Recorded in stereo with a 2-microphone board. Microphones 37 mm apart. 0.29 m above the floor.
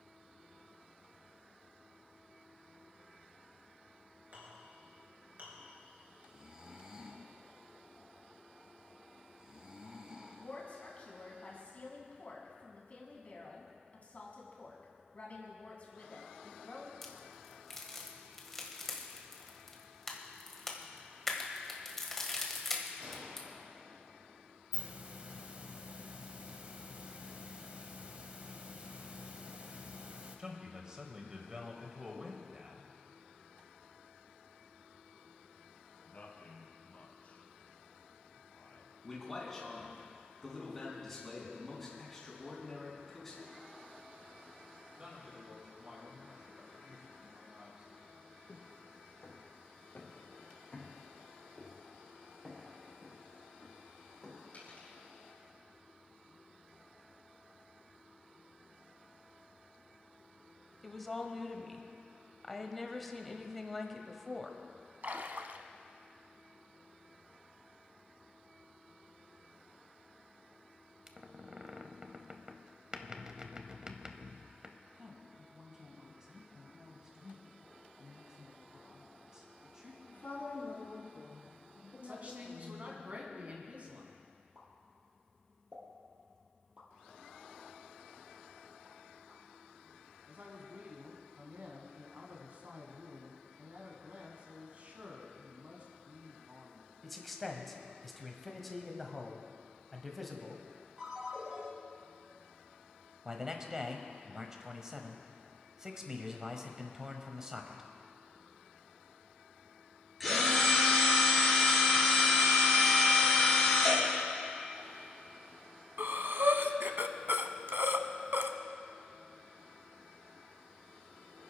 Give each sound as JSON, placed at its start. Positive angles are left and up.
{"t": 4.3, "sound": "a clink", "side_deg": -45, "distance_m": 3.5}
{"t": 6.3, "sound": "snoring", "side_deg": -25, "distance_m": 1.7}
{"t": 10.4, "sound": "a woman speaking", "side_deg": 45, "distance_m": 3.0}
{"t": 17.0, "sound": "a crack", "side_deg": 10, "distance_m": 1.6}
{"t": 23.0, "sound": "a gunshot", "side_deg": -30, "distance_m": 3.5}
{"t": 24.7, "sound": "a hiss", "side_deg": -35, "distance_m": 1.0}
{"t": 30.4, "sound": "a man speaking", "side_deg": -20, "distance_m": 1.6}
{"t": 36.0, "sound": "a man speaking", "side_deg": 45, "distance_m": 1.8}
{"t": 39.0, "sound": "a man speaking", "side_deg": 10, "distance_m": 3.5}
{"t": 45.0, "sound": "a man speaking", "side_deg": -30, "distance_m": 6.0}
{"t": 48.5, "sound": "footsteps", "side_deg": 70, "distance_m": 4.0}
{"t": 54.5, "sound": "a dropped coin", "side_deg": 45, "distance_m": 4.5}
{"t": 60.8, "sound": "a woman speaking", "side_deg": 5, "distance_m": 1.3}
{"t": 65.0, "sound": "a splash", "side_deg": -55, "distance_m": 0.7}
{"t": 71.1, "sound": "a squeak", "side_deg": -20, "distance_m": 0.7}
{"t": 75.0, "sound": "a woman speaking", "side_deg": -20, "distance_m": 2.5}
{"t": 80.1, "sound": "a woman speaking", "side_deg": 65, "distance_m": 5.0}
{"t": 82.0, "sound": "a woman speaking", "side_deg": -45, "distance_m": 2.5}
{"t": 84.5, "sound": "a pop", "side_deg": -35, "distance_m": 4.0}
{"t": 90.3, "sound": "a man speaking", "side_deg": -50, "distance_m": 2.0}
{"t": 97.0, "sound": "a man speaking", "side_deg": 5, "distance_m": 1.4}
{"t": 101.0, "sound": "a ringtone", "side_deg": -30, "distance_m": 2.5}
{"t": 103.2, "sound": "a man speaking", "side_deg": -15, "distance_m": 1.3}
{"t": 110.2, "sound": "a drill", "side_deg": 0, "distance_m": 5.0}
{"t": 116.0, "sound": "breathing", "side_deg": -75, "distance_m": 0.7}